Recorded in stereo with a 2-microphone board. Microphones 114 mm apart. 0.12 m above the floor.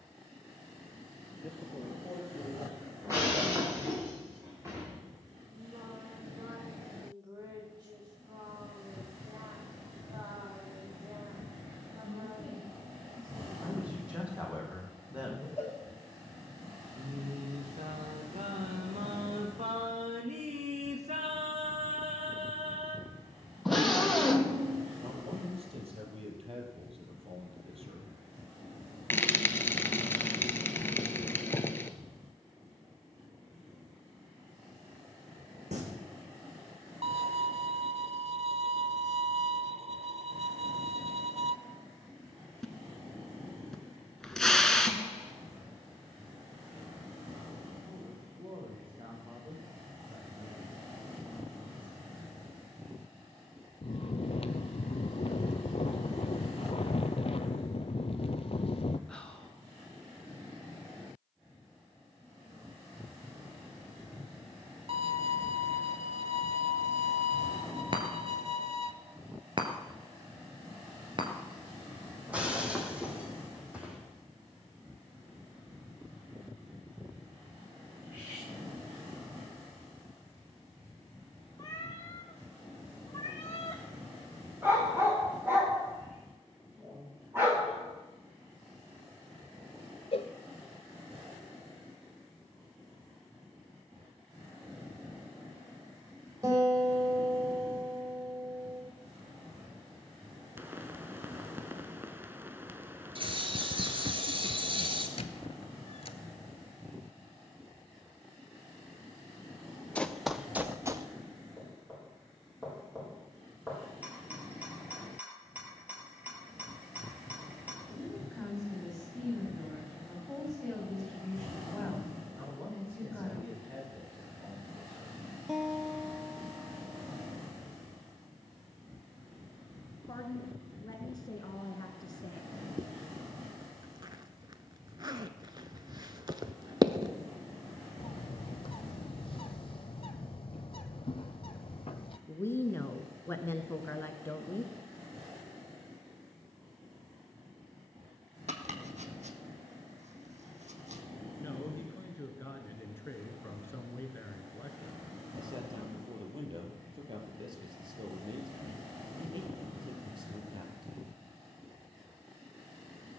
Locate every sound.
1.4 s a man speaking: 5° left (ahead or behind), 1.9 m; by 2.9 s 25° left (ahead or behind), 3 m
3.0 s breaking glass: 25° right (ahead or behind), 8.5 m
5.5 s singing: 30° right (ahead or behind), 3.5 m
12.0 s a woman speaking: 5° left (ahead or behind), 7 m
13.6 s a man speaking: 10° right (ahead or behind), 4 m
15.6 s a cowbell: 20° left (ahead or behind), 3 m
16.9 s singing: 70° right (ahead or behind), 2 m
23.6 s a scream: centre (ahead or behind), 3.5 m
25.0 s a man speaking: 55° right (ahead or behind), 3 m
29.1 s frying: 20° left (ahead or behind), 0.9 m
35.7 s singing: 80° right, 3 m
37.0 s a violin: 65° right (ahead or behind), 0.6 m
42.6 s a splash: 5° left (ahead or behind), 1.3 m
47.8 s a man speaking: 40° right (ahead or behind), 6 m
53.8 s snoring: 55° left (ahead or behind), 0.7 m
59.1 s whispering: 10° left (ahead or behind), 2 m
64.9 s a violin: 55° right (ahead or behind), 0.9 m
67.9 s a chime: 45° right (ahead or behind), 1.6 m
72.3 s breaking glass: 10° right (ahead or behind), 2.5 m
78.0 s cutlery clinking: 15° right (ahead or behind), 6 m
81.6 s a cat meowing: 35° left (ahead or behind), 2.5 m
84.6 s a dog barking: 15° right (ahead or behind), 6 m
90.1 s a cowbell: 55° left (ahead or behind), 0.6 m
96.4 s a guitar: 30° right (ahead or behind), 5.5 m
100.6 s a pop: 20° right (ahead or behind), 0.6 m
103.2 s a bird: 50° right (ahead or behind), 1.3 m
105.2 s a squeak: 55° left (ahead or behind), 0.7 m
110.0 s running footsteps: 10° left (ahead or behind), 1.0 m; by 111.1 s 30° right (ahead or behind), 1.2 m
111.6 s knocking: 5° right (ahead or behind), 4.5 m
114.0 s a rattle: 10° right (ahead or behind), 3 m
117.9 s a woman speaking: centre (ahead or behind), 7 m
122.4 s a man speaking: 20° right (ahead or behind), 9 m
125.5 s a guitar: 5° right (ahead or behind), 1.0 m
130.1 s a woman speaking: 35° left (ahead or behind), 1.7 m
132.8 s a zipper: 35° right (ahead or behind), 0.7 m
138.0 s a bird: 50° left (ahead or behind), 0.8 m
142.3 s a woman speaking: 20° left (ahead or behind), 1.1 m
148.5 s chopping: 75° right (ahead or behind), 1.1 m
151.4 s a man speaking: 20° left (ahead or behind), 1.7 m
155.3 s a man speaking: 45° right (ahead or behind), 2.5 m